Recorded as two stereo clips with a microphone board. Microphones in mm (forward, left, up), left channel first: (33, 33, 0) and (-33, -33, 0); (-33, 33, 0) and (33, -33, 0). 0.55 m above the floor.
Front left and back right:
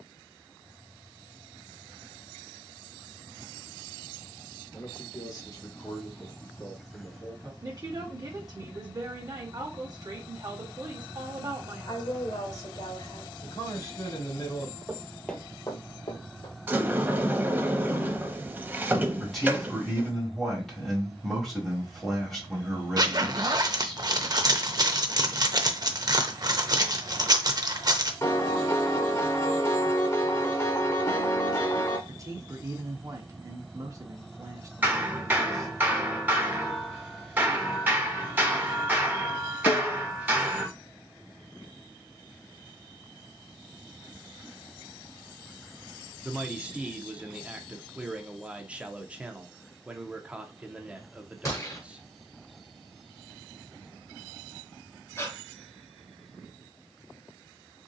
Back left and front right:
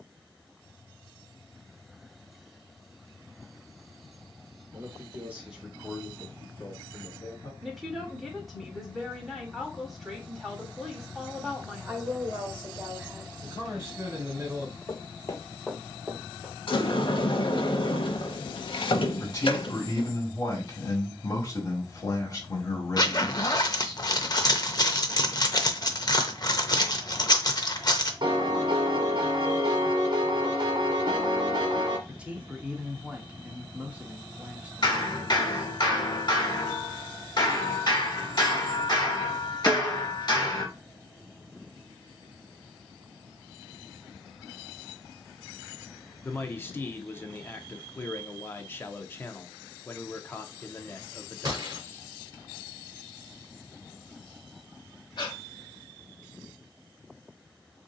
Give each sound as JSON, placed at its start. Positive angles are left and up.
{"t": 4.7, "sound": "a man speaking", "azimuth_deg": 10, "distance_m": 1.7}
{"t": 7.6, "sound": "a woman speaking", "azimuth_deg": -130, "distance_m": 1.5}
{"t": 11.9, "sound": "a woman speaking", "azimuth_deg": 20, "distance_m": 2.5}
{"t": 13.4, "sound": "a man speaking", "azimuth_deg": 10, "distance_m": 2.5}
{"t": 14.9, "sound": "footsteps", "azimuth_deg": 160, "distance_m": 0.8}
{"t": 16.7, "sound": "a sliding door", "azimuth_deg": 155, "distance_m": 0.6}
{"t": 19.2, "sound": "a man speaking", "azimuth_deg": 130, "distance_m": 1.6}
{"t": 23.0, "sound": "a zipper", "azimuth_deg": 180, "distance_m": 0.6}
{"t": 28.2, "sound": "a piano", "azimuth_deg": -10, "distance_m": 1.1}
{"t": 32.1, "sound": "a man speaking", "azimuth_deg": -115, "distance_m": 0.9}
{"t": 34.8, "sound": "hammering", "azimuth_deg": 160, "distance_m": 1.3}
{"t": 39.7, "sound": "a snare drum", "azimuth_deg": 60, "distance_m": 0.7}
{"t": 46.2, "sound": "a man speaking", "azimuth_deg": 165, "distance_m": 0.6}
{"t": 51.5, "sound": "a gunshot", "azimuth_deg": -5, "distance_m": 1.2}
{"t": 55.2, "sound": "breathing", "azimuth_deg": 105, "distance_m": 1.2}